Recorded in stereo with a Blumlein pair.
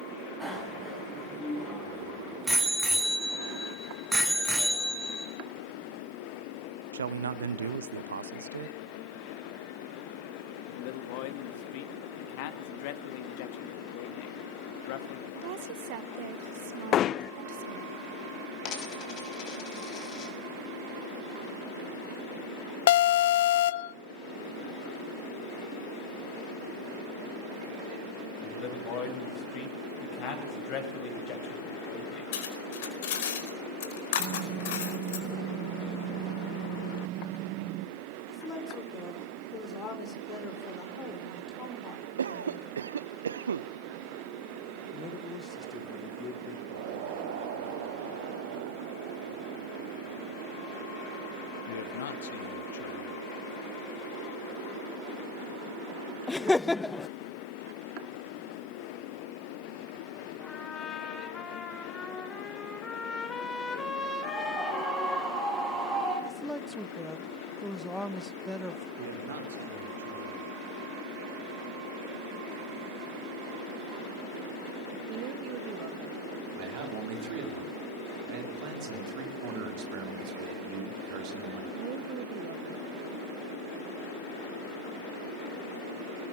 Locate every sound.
0.4 s a bicycle bell: 5° right, 9.5 m; by 5.3 s 10° right, 12 m
6.9 s a man speaking: 65° right, 0.9 m
10.7 s a man speaking: 45° left, 2 m
15.3 s a woman speaking: 50° right, 1.5 m
16.9 s hammering: 30° left, 0.7 m
18.6 s a dropped coin: 35° left, 6 m
22.9 s an alarm: 55° left, 0.6 m
28.4 s a man speaking: 35° left, 8.5 m
32.3 s cutlery clinking: 50° left, 4.5 m
34.2 s typing on a keyboard: 35° right, 1.8 m
38.3 s a woman speaking: 25° left, 5.5 m
42.2 s a cough: 70° right, 0.6 m
44.9 s a man speaking: 30° left, 2.5 m
46.7 s an explosion: 55° right, 5 m
51.7 s a man speaking: 60° left, 1.2 m
56.3 s laughter: 5° left, 0.6 m
60.4 s a trumpet: 15° left, 4.5 m
64.2 s a scream: 15° right, 8.5 m
66.2 s a woman speaking: straight ahead, 1.3 m
69.0 s a man speaking: 60° right, 4 m
75.1 s a woman speaking: 40° right, 1.9 m
76.5 s a man speaking: 45° right, 5.5 m
81.7 s a woman speaking: 45° right, 0.9 m